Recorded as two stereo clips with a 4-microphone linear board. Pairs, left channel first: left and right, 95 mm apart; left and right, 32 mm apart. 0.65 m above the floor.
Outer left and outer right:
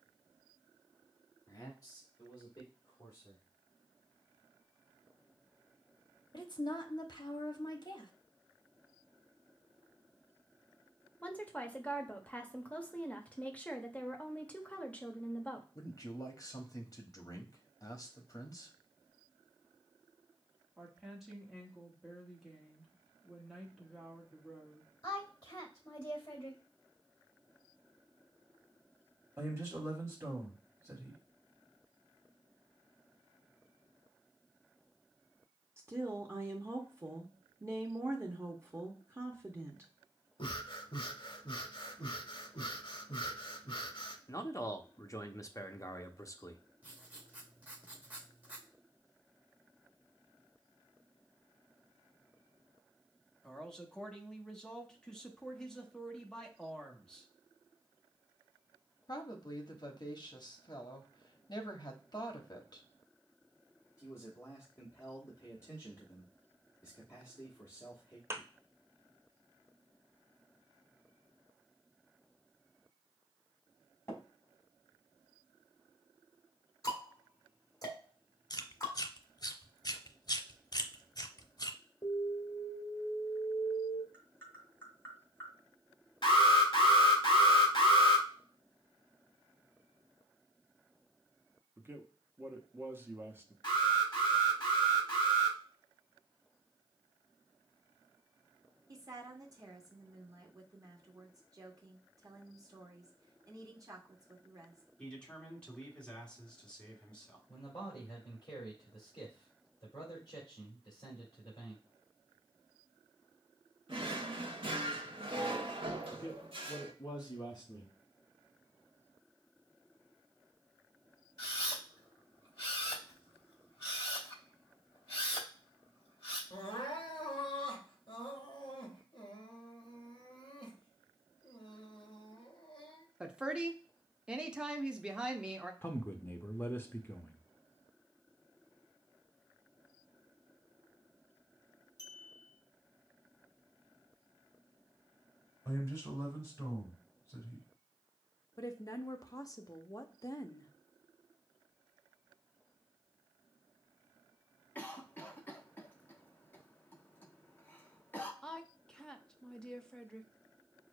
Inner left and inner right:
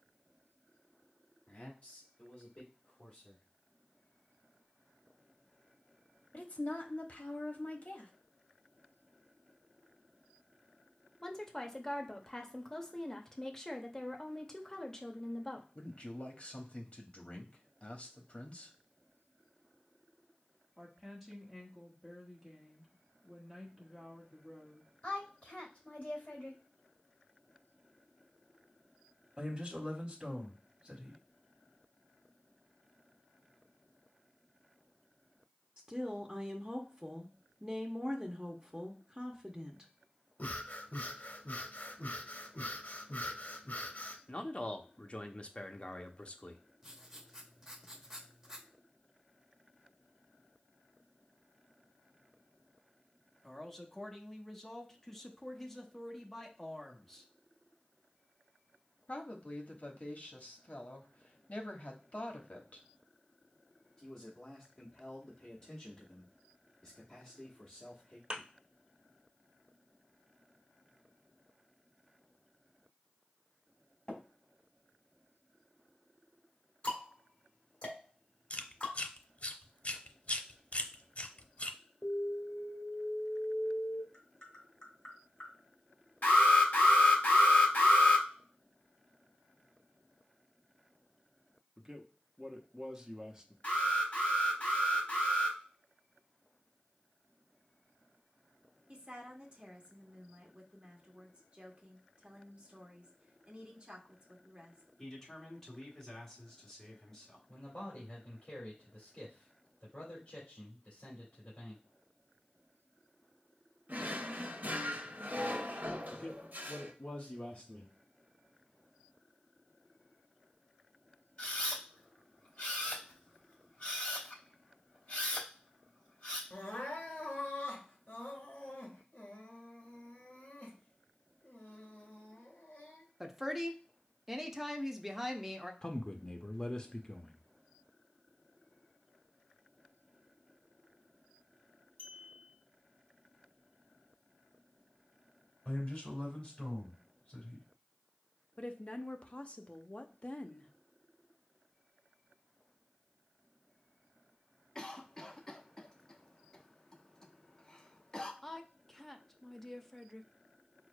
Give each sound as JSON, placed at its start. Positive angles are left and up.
{"t": 1.5, "sound": "a man speaking", "side_deg": 40, "distance_m": 1.1}
{"t": 6.3, "sound": "a woman speaking", "side_deg": 50, "distance_m": 1.1}
{"t": 11.2, "sound": "a woman speaking", "side_deg": 15, "distance_m": 0.7}
{"t": 15.8, "sound": "a man speaking", "side_deg": 40, "distance_m": 0.9}
{"t": 20.8, "sound": "a woman speaking", "side_deg": -5, "distance_m": 1.1}
{"t": 25.0, "sound": "a woman speaking", "side_deg": 40, "distance_m": 3.0}
{"t": 29.4, "sound": "a man speaking", "side_deg": -30, "distance_m": 1.6}
{"t": 35.8, "sound": "a woman speaking", "side_deg": -30, "distance_m": 0.7}
{"t": 40.4, "sound": "breathing", "side_deg": 65, "distance_m": 0.8}
{"t": 44.3, "sound": "a man speaking", "side_deg": 35, "distance_m": 0.6}
{"t": 46.8, "sound": "writing", "side_deg": -15, "distance_m": 0.9}
{"t": 53.4, "sound": "a man speaking", "side_deg": 5, "distance_m": 0.8}
{"t": 59.1, "sound": "a woman speaking", "side_deg": 50, "distance_m": 1.1}
{"t": 64.0, "sound": "a man speaking", "side_deg": 30, "distance_m": 1.1}
{"t": 68.3, "sound": "a thud", "side_deg": -25, "distance_m": 1.2}
{"t": 74.1, "sound": "tapping", "side_deg": 35, "distance_m": 2.5}
{"t": 76.8, "sound": "ticking", "side_deg": 40, "distance_m": 1.8}
{"t": 78.5, "sound": "chewing", "side_deg": 45, "distance_m": 0.6}
{"t": 82.0, "sound": "an alarm", "side_deg": 40, "distance_m": 1.1}
{"t": 84.1, "sound": "tapping", "side_deg": 25, "distance_m": 2.0}
{"t": 86.2, "sound": "an alarm", "side_deg": 65, "distance_m": 2.5}
{"t": 91.8, "sound": "a man speaking", "side_deg": -25, "distance_m": 0.7}
{"t": 93.6, "sound": "an alarm", "side_deg": 45, "distance_m": 2.5}
{"t": 98.9, "sound": "a woman speaking", "side_deg": -40, "distance_m": 1.4}
{"t": 105.0, "sound": "a man speaking", "side_deg": 15, "distance_m": 1.9}
{"t": 107.5, "sound": "a man speaking", "side_deg": 50, "distance_m": 1.9}
{"t": 113.9, "sound": "a drawer", "side_deg": -70, "distance_m": 0.8}
{"t": 116.1, "sound": "a man speaking", "side_deg": 50, "distance_m": 1.4}
{"t": 121.4, "sound": "a camera shutter", "side_deg": 40, "distance_m": 2.5}
{"t": 126.5, "sound": "crying", "side_deg": 60, "distance_m": 2.5}
{"t": 133.2, "sound": "a woman speaking", "side_deg": -10, "distance_m": 0.6}
{"t": 135.8, "sound": "a man speaking", "side_deg": 20, "distance_m": 0.5}
{"t": 142.0, "sound": "a clink", "side_deg": 40, "distance_m": 1.3}
{"t": 145.7, "sound": "a man speaking", "side_deg": 35, "distance_m": 3.5}
{"t": 148.6, "sound": "a woman speaking", "side_deg": 40, "distance_m": 0.6}
{"t": 154.8, "sound": "a cough", "side_deg": 20, "distance_m": 0.9}
{"t": 158.4, "sound": "a woman speaking", "side_deg": 10, "distance_m": 0.6}